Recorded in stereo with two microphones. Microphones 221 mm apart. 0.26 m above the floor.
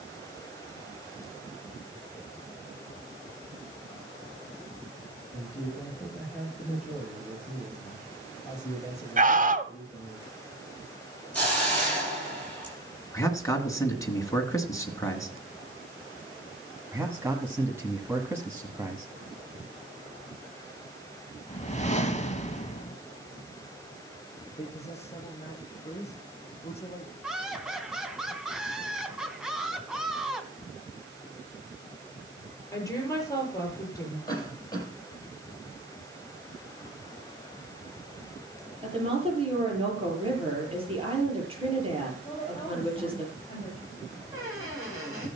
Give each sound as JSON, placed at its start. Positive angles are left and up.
{"t": 5.3, "sound": "a man speaking", "side_deg": 0, "distance_m": 8.5}
{"t": 9.2, "sound": "a scream", "side_deg": -40, "distance_m": 1.1}
{"t": 11.3, "sound": "a hiss", "side_deg": 5, "distance_m": 8.0}
{"t": 13.1, "sound": "a man speaking", "side_deg": 15, "distance_m": 2.5}
{"t": 16.9, "sound": "a man speaking", "side_deg": -10, "distance_m": 1.7}
{"t": 21.5, "sound": "a whoosh", "side_deg": 30, "distance_m": 1.0}
{"t": 24.6, "sound": "a man speaking", "side_deg": 25, "distance_m": 9.5}
{"t": 27.2, "sound": "laughter", "side_deg": -5, "distance_m": 2.5}
{"t": 32.7, "sound": "a woman speaking", "side_deg": 15, "distance_m": 7.5}
{"t": 34.3, "sound": "a cough", "side_deg": 15, "distance_m": 8.5}
{"t": 38.8, "sound": "a woman speaking", "side_deg": -25, "distance_m": 7.5}
{"t": 42.2, "sound": "a woman speaking", "side_deg": 25, "distance_m": 6.0}
{"t": 44.3, "sound": "a squeak", "side_deg": -15, "distance_m": 8.5}